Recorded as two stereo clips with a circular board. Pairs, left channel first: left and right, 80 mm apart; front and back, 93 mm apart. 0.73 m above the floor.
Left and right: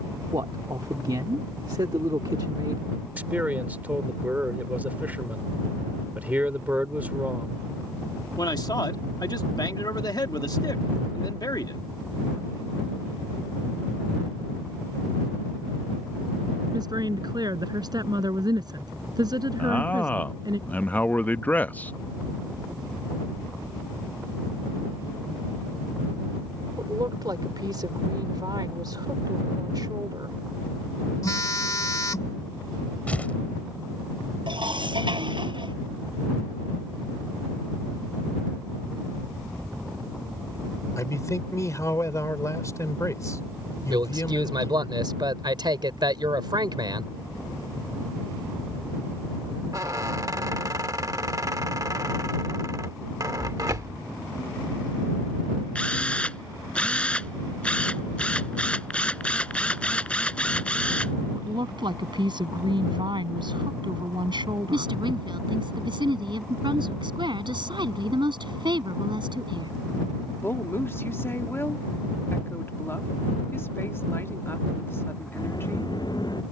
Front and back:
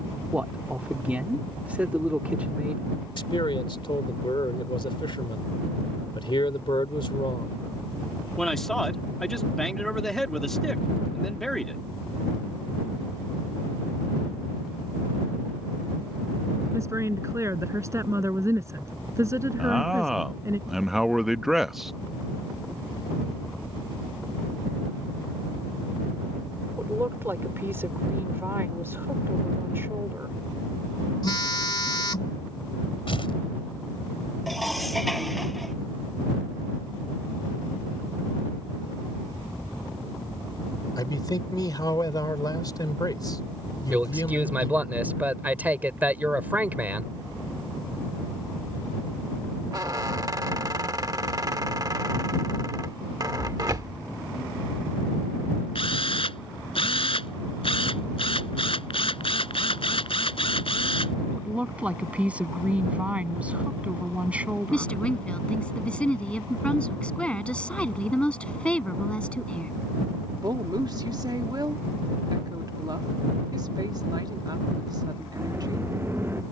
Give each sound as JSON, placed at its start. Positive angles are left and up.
{"t": 0.3, "sound": "a man speaking", "azimuth_deg": -105}
{"t": 3.2, "sound": "a man speaking", "azimuth_deg": -20}
{"t": 8.4, "sound": "a man speaking", "azimuth_deg": 85}
{"t": 16.7, "sound": "a woman speaking", "azimuth_deg": -120}
{"t": 19.6, "sound": "a man speaking", "azimuth_deg": 100}
{"t": 26.8, "sound": "a woman speaking", "azimuth_deg": -115}
{"t": 31.2, "sound": "a phone buzzing", "azimuth_deg": 45}
{"t": 33.1, "sound": "tearing paper", "azimuth_deg": 15}
{"t": 34.5, "sound": "dishes clattering", "azimuth_deg": -90}
{"t": 41.0, "sound": "a man speaking", "azimuth_deg": 45}
{"t": 43.9, "sound": "a man speaking", "azimuth_deg": -110}
{"t": 49.7, "sound": "a squeak", "azimuth_deg": -130}
{"t": 55.8, "sound": "a drill", "azimuth_deg": 15}
{"t": 61.3, "sound": "a woman speaking", "azimuth_deg": -105}
{"t": 64.7, "sound": "a woman speaking", "azimuth_deg": -75}
{"t": 70.3, "sound": "a woman speaking", "azimuth_deg": 145}
{"t": 75.4, "sound": "a sliding door", "azimuth_deg": 115}